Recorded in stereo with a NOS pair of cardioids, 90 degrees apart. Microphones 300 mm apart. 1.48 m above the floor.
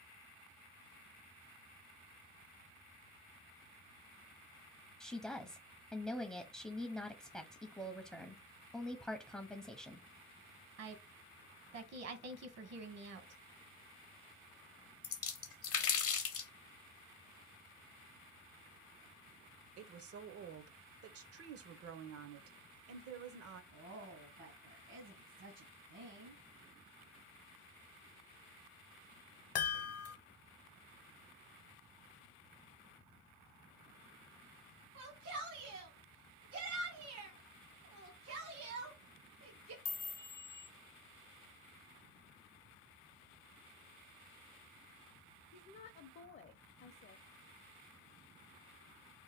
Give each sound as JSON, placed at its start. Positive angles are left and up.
{"t": 5.0, "sound": "a woman speaking", "azimuth_deg": 0, "distance_m": 0.5}
{"t": 10.8, "sound": "a woman speaking", "azimuth_deg": -60, "distance_m": 1.0}
{"t": 15.0, "sound": "a splash", "azimuth_deg": 50, "distance_m": 0.7}
{"t": 19.8, "sound": "a woman speaking", "azimuth_deg": -55, "distance_m": 0.7}
{"t": 23.7, "sound": "a woman speaking", "azimuth_deg": -60, "distance_m": 1.2}
{"t": 29.6, "sound": "a chime", "azimuth_deg": 55, "distance_m": 0.8}
{"t": 35.0, "sound": "a shout", "azimuth_deg": -60, "distance_m": 1.1}
{"t": 39.9, "sound": "a chime", "azimuth_deg": 45, "distance_m": 0.6}
{"t": 45.5, "sound": "a woman speaking", "azimuth_deg": 40, "distance_m": 0.6}